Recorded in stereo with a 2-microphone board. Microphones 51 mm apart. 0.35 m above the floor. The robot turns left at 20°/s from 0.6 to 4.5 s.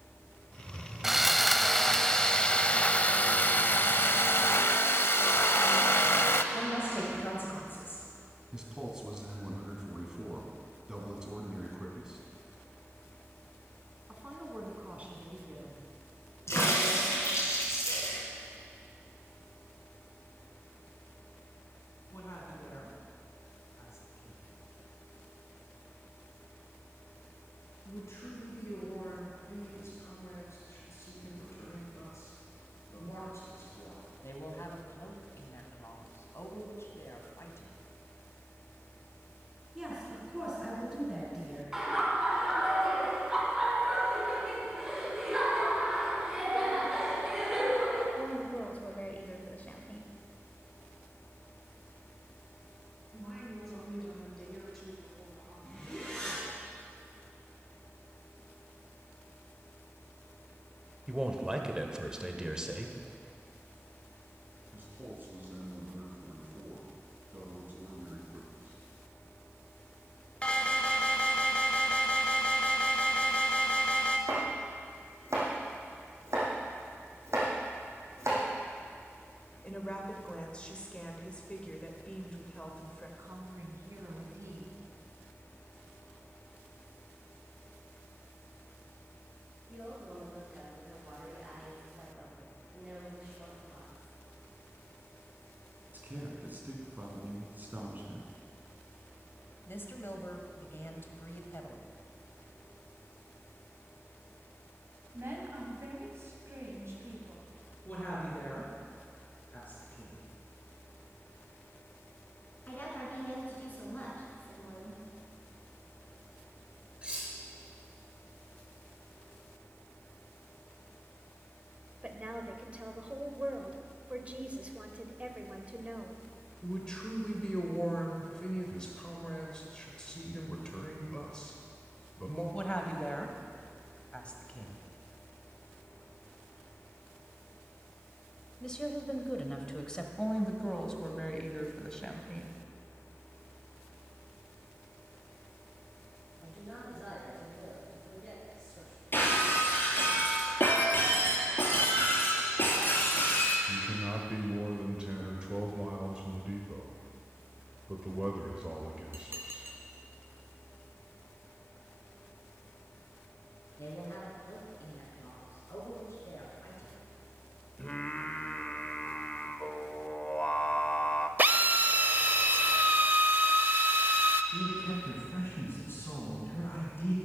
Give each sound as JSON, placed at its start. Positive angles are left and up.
{"t": 1.0, "sound": "sawing", "azimuth_deg": -170, "distance_m": 0.6}
{"t": 6.5, "sound": "a woman speaking", "side_deg": 50, "distance_m": 1.8}
{"t": 8.5, "sound": "a man speaking", "side_deg": -15, "distance_m": 2.5}
{"t": 14.1, "sound": "a woman speaking", "side_deg": -25, "distance_m": 2.5}
{"t": 16.5, "sound": "a crack", "side_deg": 65, "distance_m": 4.5}
{"t": 22.1, "sound": "a woman speaking", "side_deg": 65, "distance_m": 4.0}
{"t": 27.9, "sound": "a man speaking", "side_deg": 65, "distance_m": 5.5}
{"t": 34.2, "sound": "a man speaking", "side_deg": 60, "distance_m": 1.9}
{"t": 39.8, "sound": "a woman speaking", "side_deg": -10, "distance_m": 4.5}
{"t": 41.7, "sound": "laughter", "side_deg": -10, "distance_m": 4.0}
{"t": 48.1, "sound": "a woman speaking", "side_deg": 30, "distance_m": 1.2}
{"t": 53.1, "sound": "a woman speaking", "side_deg": 0, "distance_m": 6.0}
{"t": 55.6, "sound": "a zipper", "side_deg": 10, "distance_m": 5.0}
{"t": 61.1, "sound": "a man speaking", "side_deg": -15, "distance_m": 1.3}
{"t": 64.7, "sound": "a man speaking", "side_deg": -40, "distance_m": 4.0}
{"t": 70.4, "sound": "an alarm", "side_deg": 25, "distance_m": 1.2}
{"t": 74.3, "sound": "chopping", "side_deg": -70, "distance_m": 4.5}
{"t": 79.6, "sound": "a woman speaking", "side_deg": 20, "distance_m": 1.5}
{"t": 83.2, "sound": "a woman speaking", "side_deg": -65, "distance_m": 2.5}
{"t": 89.7, "sound": "a woman speaking", "side_deg": -20, "distance_m": 6.5}
{"t": 95.9, "sound": "a man speaking", "side_deg": -40, "distance_m": 3.0}
{"t": 99.7, "sound": "a woman speaking", "side_deg": 50, "distance_m": 1.7}
{"t": 105.1, "sound": "a woman speaking", "side_deg": -60, "distance_m": 2.5}
{"t": 107.8, "sound": "a woman speaking", "side_deg": 35, "distance_m": 4.5}
{"t": 112.7, "sound": "a woman speaking", "side_deg": 35, "distance_m": 4.5}
{"t": 117.0, "sound": "cutlery clinking", "side_deg": -25, "distance_m": 3.5}
{"t": 122.0, "sound": "a woman speaking", "side_deg": -25, "distance_m": 1.3}
{"t": 126.6, "sound": "a man speaking", "side_deg": 15, "distance_m": 1.4}
{"t": 132.5, "sound": "a woman speaking", "side_deg": 25, "distance_m": 1.6}
{"t": 138.6, "sound": "a woman speaking", "side_deg": 15, "distance_m": 1.4}
{"t": 140.2, "sound": "a woman speaking", "side_deg": 15, "distance_m": 1.6}
{"t": 146.4, "sound": "a man speaking", "side_deg": -10, "distance_m": 6.0}
{"t": 149.1, "sound": "breaking glass", "side_deg": 45, "distance_m": 2.5}
{"t": 153.7, "sound": "a man speaking", "side_deg": -20, "distance_m": 1.2}
{"t": 159.1, "sound": "dishes clattering", "side_deg": -50, "distance_m": 2.0}
{"t": 163.8, "sound": "a man speaking", "side_deg": 65, "distance_m": 4.5}
{"t": 167.8, "sound": "singing", "side_deg": 25, "distance_m": 0.7}
{"t": 171.4, "sound": "a drill", "side_deg": -40, "distance_m": 0.5}
{"t": 174.5, "sound": "a man speaking", "side_deg": 50, "distance_m": 3.0}